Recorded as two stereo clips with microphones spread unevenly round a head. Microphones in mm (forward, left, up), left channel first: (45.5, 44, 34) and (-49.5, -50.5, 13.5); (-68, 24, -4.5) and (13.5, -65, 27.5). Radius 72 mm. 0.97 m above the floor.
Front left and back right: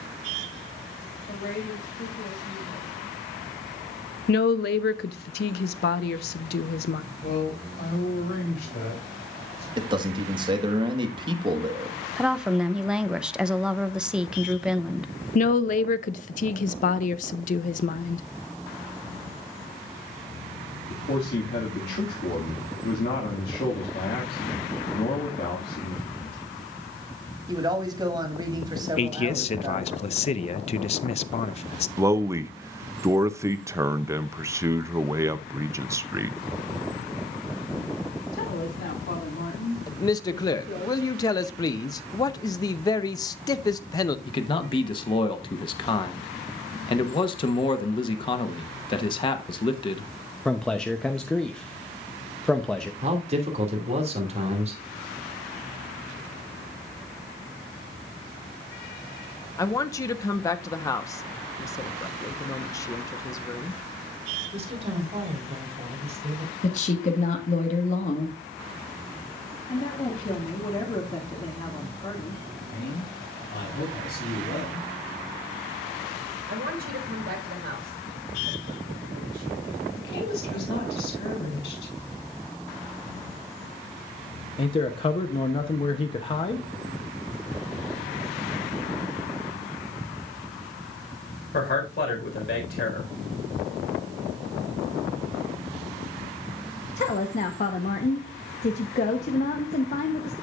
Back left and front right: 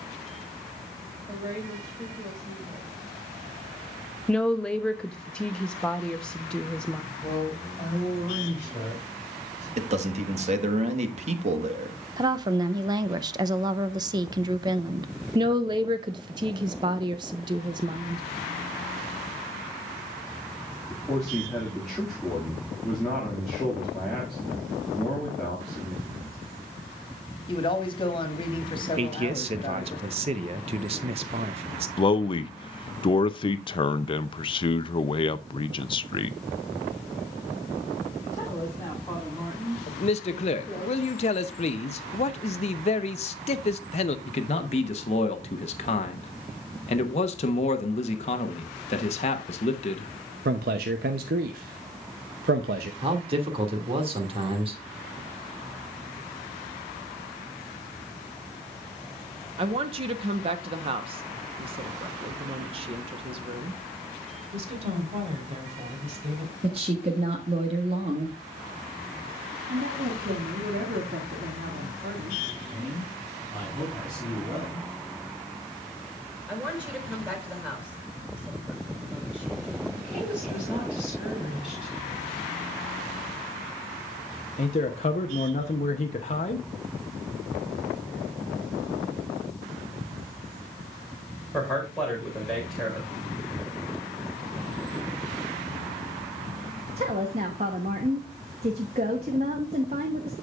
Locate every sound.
1.3 s a woman speaking: 25° left, 5 m
4.3 s a woman speaking: 50° left, 0.7 m
7.2 s a man speaking: 55° left, 5.5 m
9.8 s a man speaking: 85° right, 1.4 m
12.2 s a woman speaking: 85° right, 0.6 m
15.3 s a woman speaking: 15° left, 0.6 m
20.9 s a man speaking: 45° left, 2.0 m
27.5 s a man speaking: 170° left, 1.7 m
29.0 s a man speaking: 5° left, 0.6 m
32.0 s a man speaking: 160° left, 0.6 m
38.3 s a woman speaking: 55° left, 7 m
39.9 s a man speaking: 110° left, 0.6 m
44.3 s a man speaking: 100° left, 1.0 m
50.5 s a man speaking: 45° right, 0.7 m
53.0 s a man speaking: 95° right, 2.5 m
59.6 s a woman speaking: 20° right, 0.9 m
64.5 s a woman speaking: 90° right, 3.5 m
66.6 s a woman speaking: 5° left, 1.4 m
69.7 s a woman speaking: 15° right, 2 m
72.6 s a man speaking: 40° left, 7 m
76.5 s a woman speaking: 130° right, 5 m
79.9 s a woman speaking: 40° left, 8 m
84.6 s a man speaking: 100° left, 0.8 m
91.5 s a man speaking: 45° left, 4.5 m
97.0 s a woman speaking: 5° left, 1.0 m